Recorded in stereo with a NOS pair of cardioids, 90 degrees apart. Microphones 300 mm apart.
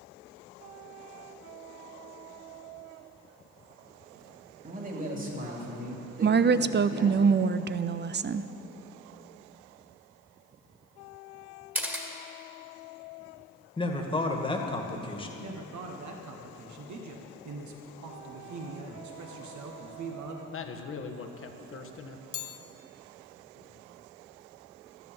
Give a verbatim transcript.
Margaret spoke no more during the lesson. Never thought of that complication. Never thought of that complication, did you? In this off to Bohemia and express yourself in free love. That is really what kept the thirst in her.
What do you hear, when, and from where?
4.6 s a man speaking: 30° right, 2.5 m; by 7.2 s 65° right, 3.5 m
6.2 s a woman speaking: 35° right, 0.6 m
11.8 s a camera shutter: 5° right, 2 m
13.8 s a man speaking: 15° left, 1.9 m
15.4 s a man speaking: 60° right, 1.5 m
20.5 s a man speaking: 45° left, 1.4 m
22.3 s a chime: 50° left, 0.9 m